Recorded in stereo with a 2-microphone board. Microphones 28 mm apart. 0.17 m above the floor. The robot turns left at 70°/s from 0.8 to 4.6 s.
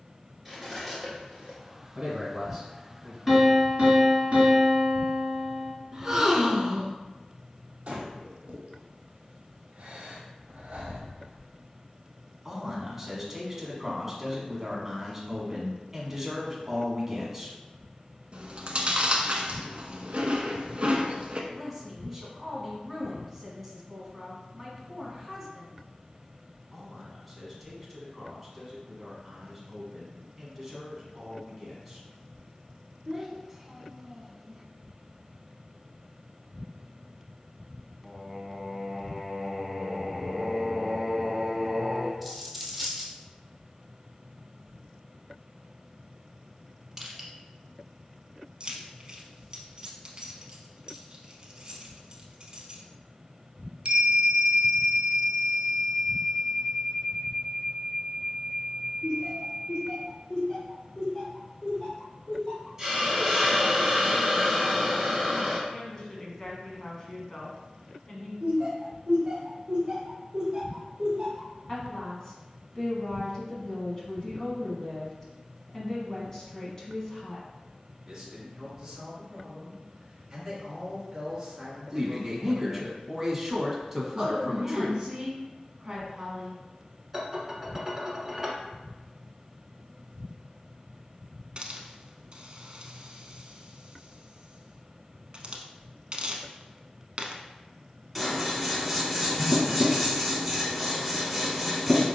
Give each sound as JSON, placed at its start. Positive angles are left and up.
{"t": 0.5, "sound": "cutlery clinking", "side_deg": 0, "distance_m": 1.6}
{"t": 1.9, "sound": "a man speaking", "azimuth_deg": -120, "distance_m": 1.3}
{"t": 3.3, "sound": "a piano", "azimuth_deg": -15, "distance_m": 1.9}
{"t": 5.9, "sound": "a gasp", "side_deg": -20, "distance_m": 0.8}
{"t": 7.9, "sound": "breathing", "side_deg": -60, "distance_m": 1.1}
{"t": 12.4, "sound": "a man speaking", "side_deg": -15, "distance_m": 1.1}
{"t": 18.3, "sound": "chewing", "side_deg": -50, "distance_m": 0.7}
{"t": 21.5, "sound": "a woman speaking", "side_deg": -5, "distance_m": 1.3}
{"t": 26.7, "sound": "a man speaking", "side_deg": 0, "distance_m": 1.1}
{"t": 33.0, "sound": "a child speaking", "side_deg": -10, "distance_m": 0.7}
{"t": 38.0, "sound": "singing", "side_deg": -5, "distance_m": 0.5}
{"t": 42.2, "sound": "a dropped coin", "side_deg": 0, "distance_m": 1.2}
{"t": 47.0, "sound": "crushing", "side_deg": -10, "distance_m": 1.2}
{"t": 48.6, "sound": "keys jangling", "side_deg": -35, "distance_m": 0.9}
{"t": 53.9, "sound": "a bell", "side_deg": -45, "distance_m": 0.6}
{"t": 59.0, "sound": "laughter", "side_deg": 35, "distance_m": 1.3}
{"t": 62.8, "sound": "a hiss", "side_deg": -15, "distance_m": 1.6}
{"t": 65.7, "sound": "a woman speaking", "side_deg": 30, "distance_m": 1.1}
{"t": 68.4, "sound": "laughter", "side_deg": -35, "distance_m": 1.6}
{"t": 71.7, "sound": "a woman speaking", "side_deg": 25, "distance_m": 1.5}
{"t": 78.0, "sound": "a man speaking", "side_deg": -25, "distance_m": 1.9}
{"t": 81.9, "sound": "a man speaking", "side_deg": -15, "distance_m": 1.1}
{"t": 84.2, "sound": "a woman speaking", "side_deg": -35, "distance_m": 1.7}
{"t": 87.1, "sound": "dishes clattering", "side_deg": -10, "distance_m": 1.2}
{"t": 91.6, "sound": "a hiss", "side_deg": -40, "distance_m": 0.6}
{"t": 98.2, "sound": "scissors", "side_deg": -5, "distance_m": 1.2}